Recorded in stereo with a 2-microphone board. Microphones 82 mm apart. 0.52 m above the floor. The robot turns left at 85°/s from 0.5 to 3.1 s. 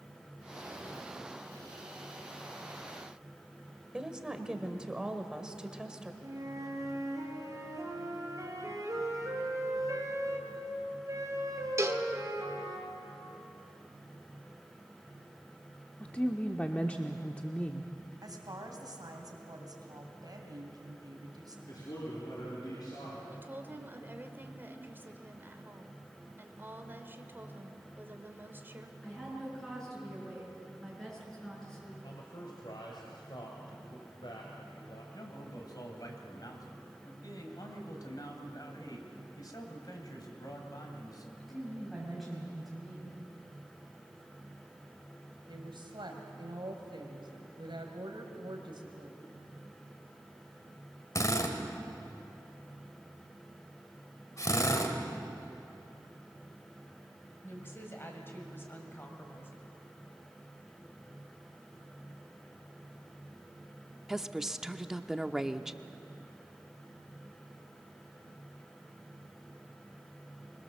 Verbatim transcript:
It is not given to all of us to test her. What do you mean by mentioning him to me? As far as the science of what is called living can be reduced. It's really what it is. I told him of everything that interested him at home, and all that she told him was of the most cheerful. I had no cause to be awake, but my best was not to sleep. On the first rise, I stopped and looked back. No hobo's all right for the mountain. Being unable to mount without aid, he seldom ventures abroad by himself. What do you mean by mentioning him to me? They were slack in all things, without order or discipline. Nix's attitude was uncompromising. Hesper started up in a rage.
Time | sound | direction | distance
3.9 | a woman speaking | 10° right (ahead or behind) | 1.7 m
6.2 | a flute | 40° right (ahead or behind) | 4 m
11.8 | a cowbell | 40° right (ahead or behind) | 1.2 m
16.0 | a woman speaking | 15° left (ahead or behind) | 0.9 m
18.2 | a woman speaking | 55° right (ahead or behind) | 3.5 m
21.7 | a man speaking | 55° left (ahead or behind) | 7.5 m
23.3 | a woman speaking | 25° right (ahead or behind) | 1.9 m
29.0 | a woman speaking | 5° left (ahead or behind) | 6.5 m
32.0 | a man speaking | 70° left (ahead or behind) | 2.5 m
35.1 | a man speaking | 50° left (ahead or behind) | 3 m
41.4 | a woman speaking | centre (ahead or behind) | 3.5 m
45.5 | a woman speaking | 70° right (ahead or behind) | 2.5 m
51.1 | a drill | 40° left (ahead or behind) | 1.9 m
57.4 | a woman speaking | 30° left (ahead or behind) | 3 m
64.1 | a woman speaking | 5° right (ahead or behind) | 0.7 m